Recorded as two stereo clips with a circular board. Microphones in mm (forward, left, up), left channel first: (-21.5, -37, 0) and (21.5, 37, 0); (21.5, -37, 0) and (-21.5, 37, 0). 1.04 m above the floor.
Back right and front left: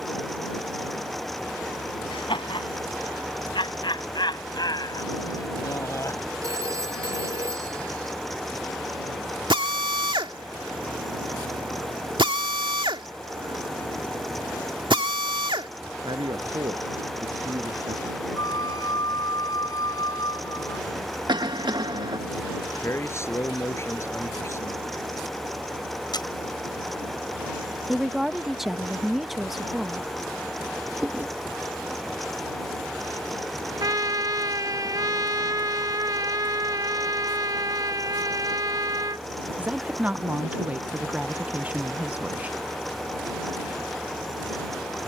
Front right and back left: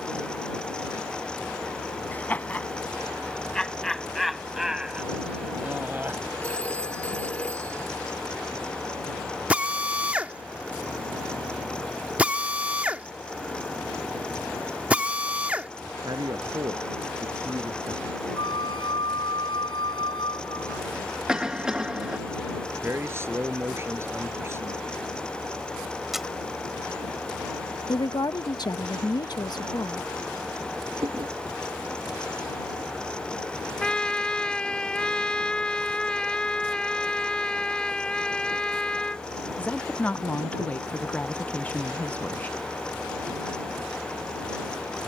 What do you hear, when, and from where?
2.1 s laughter: 130° right; by 6.2 s 175° right
6.4 s a phone ringing: 15° left
9.5 s a drill: 45° left
16.1 s a man speaking: 85° left
18.4 s a flute: 80° right
21.3 s a cough: 40° left
22.8 s a man speaking: straight behind
26.1 s a camera shutter: 155° right
27.9 s a woman speaking: 25° right
31.0 s chewing: 125° left
33.8 s a trumpet: 20° left
39.6 s a woman speaking: straight ahead